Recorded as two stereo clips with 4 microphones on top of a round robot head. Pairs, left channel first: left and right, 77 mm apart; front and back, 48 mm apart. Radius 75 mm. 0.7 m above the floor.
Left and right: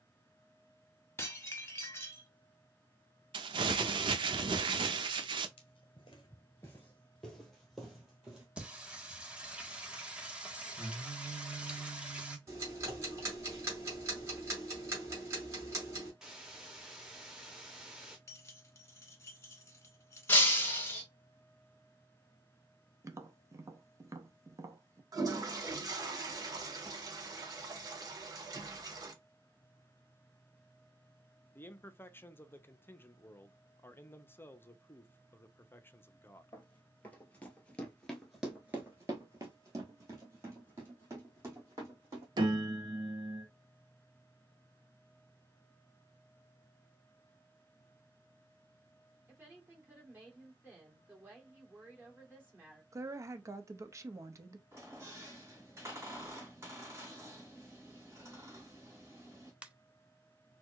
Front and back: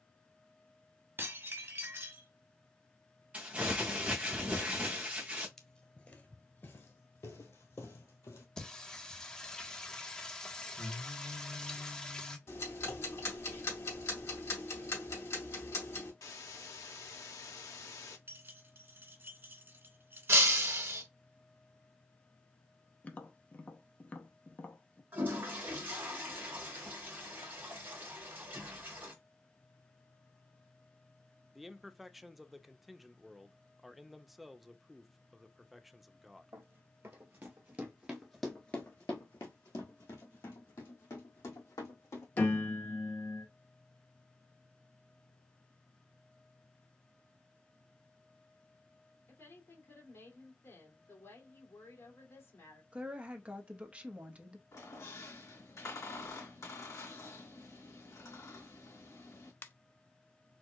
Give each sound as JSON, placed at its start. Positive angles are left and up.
{"t": 1.2, "sound": "dishes clattering", "azimuth_deg": 145, "distance_m": 1.3}
{"t": 3.3, "sound": "crumpling", "azimuth_deg": -110, "distance_m": 0.6}
{"t": 5.6, "sound": "footsteps", "azimuth_deg": 80, "distance_m": 0.8}
{"t": 8.6, "sound": "singing", "azimuth_deg": -45, "distance_m": 1.2}
{"t": 12.5, "sound": "ticking", "azimuth_deg": -30, "distance_m": 1.9}
{"t": 16.2, "sound": "a hiss", "azimuth_deg": -5, "distance_m": 0.6}
{"t": 18.3, "sound": "keys jangling", "azimuth_deg": 145, "distance_m": 1.4}
{"t": 20.3, "sound": "breaking glass", "azimuth_deg": 155, "distance_m": 1.1}
{"t": 23.0, "sound": "tapping", "azimuth_deg": -50, "distance_m": 0.7}
{"t": 25.1, "sound": "a toilet flushing", "azimuth_deg": -130, "distance_m": 1.4}
{"t": 31.6, "sound": "a man speaking", "azimuth_deg": 95, "distance_m": 0.6}
{"t": 36.5, "sound": "running footsteps", "azimuth_deg": 155, "distance_m": 1.3}
{"t": 42.4, "sound": "a piano", "azimuth_deg": -55, "distance_m": 1.0}
{"t": 49.3, "sound": "a woman speaking", "azimuth_deg": -25, "distance_m": 2.5}
{"t": 52.9, "sound": "a woman speaking", "azimuth_deg": -125, "distance_m": 0.8}
{"t": 54.7, "sound": "a squeak", "azimuth_deg": -25, "distance_m": 1.9}
{"t": 59.6, "sound": "a ringtone", "azimuth_deg": -20, "distance_m": 0.6}